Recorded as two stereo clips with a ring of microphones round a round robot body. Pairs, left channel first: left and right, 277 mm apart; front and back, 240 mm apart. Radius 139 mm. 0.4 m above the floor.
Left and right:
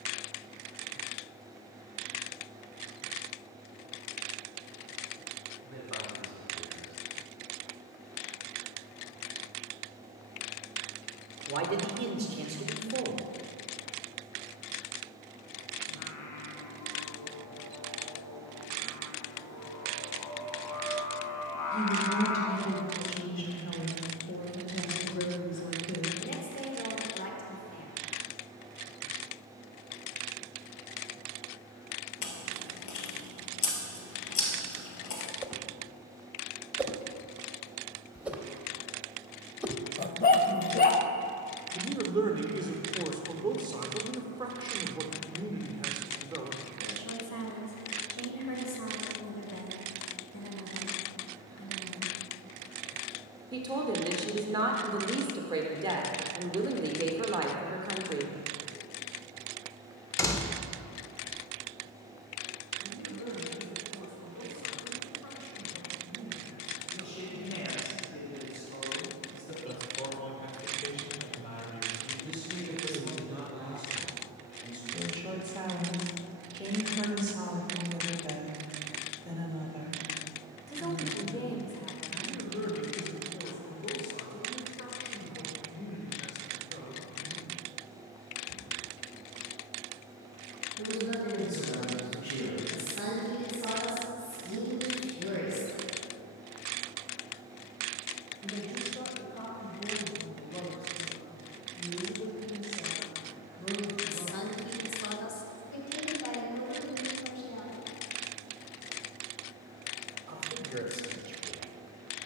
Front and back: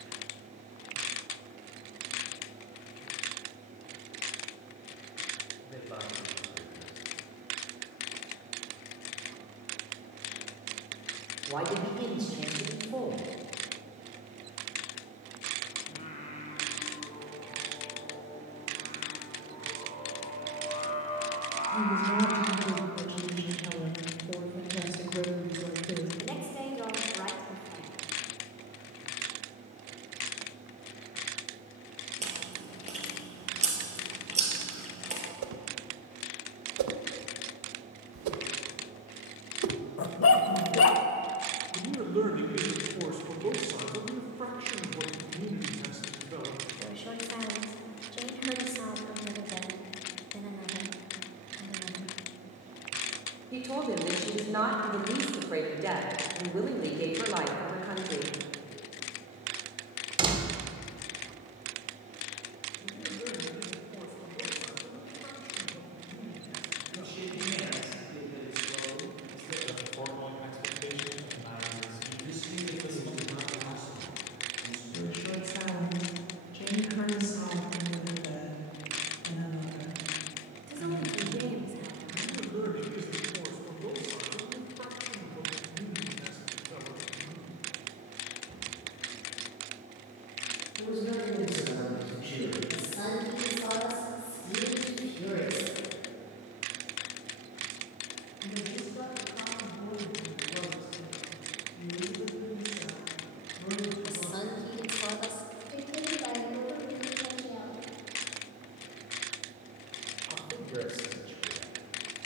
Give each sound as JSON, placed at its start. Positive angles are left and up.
{"t": 5.6, "sound": "a man speaking", "azimuth_deg": -80, "distance_m": 1.3}
{"t": 11.5, "sound": "a man speaking", "azimuth_deg": -95, "distance_m": 0.9}
{"t": 15.9, "sound": "singing", "azimuth_deg": 65, "distance_m": 1.1}
{"t": 21.7, "sound": "a woman speaking", "azimuth_deg": 75, "distance_m": 1.5}
{"t": 26.2, "sound": "a woman speaking", "azimuth_deg": 80, "distance_m": 1.5}
{"t": 32.2, "sound": "chewing", "azimuth_deg": 115, "distance_m": 1.7}
{"t": 35.4, "sound": "a whoosh", "azimuth_deg": -175, "distance_m": 0.5}
{"t": 40.0, "sound": "a dog barking", "azimuth_deg": 30, "distance_m": 0.6}
{"t": 41.7, "sound": "a man speaking", "azimuth_deg": -145, "distance_m": 0.9}
{"t": 46.8, "sound": "a woman speaking", "azimuth_deg": 85, "distance_m": 1.7}
{"t": 53.5, "sound": "a woman speaking", "azimuth_deg": -130, "distance_m": 0.9}
{"t": 60.2, "sound": "a door slam", "azimuth_deg": 150, "distance_m": 0.5}
{"t": 62.8, "sound": "a man speaking", "azimuth_deg": 75, "distance_m": 2.5}
{"t": 66.9, "sound": "a man speaking", "azimuth_deg": 140, "distance_m": 3.5}
{"t": 69.6, "sound": "a man speaking", "azimuth_deg": 40, "distance_m": 1.6}
{"t": 72.1, "sound": "a man speaking", "azimuth_deg": -175, "distance_m": 2.0}
{"t": 74.9, "sound": "a woman speaking", "azimuth_deg": -15, "distance_m": 1.5}
{"t": 80.7, "sound": "a woman speaking", "azimuth_deg": 165, "distance_m": 1.0}
{"t": 82.1, "sound": "a man speaking", "azimuth_deg": 125, "distance_m": 1.8}
{"t": 88.5, "sound": "a cupboard door", "azimuth_deg": 120, "distance_m": 1.6}
{"t": 90.8, "sound": "a man speaking", "azimuth_deg": 45, "distance_m": 2.5}
{"t": 92.7, "sound": "a woman speaking", "azimuth_deg": 55, "distance_m": 2.5}
{"t": 98.4, "sound": "a woman speaking", "azimuth_deg": 25, "distance_m": 1.4}
{"t": 104.0, "sound": "a woman speaking", "azimuth_deg": 70, "distance_m": 1.2}
{"t": 105.7, "sound": "a woman speaking", "azimuth_deg": 70, "distance_m": 2.5}
{"t": 110.3, "sound": "a man speaking", "azimuth_deg": -120, "distance_m": 1.0}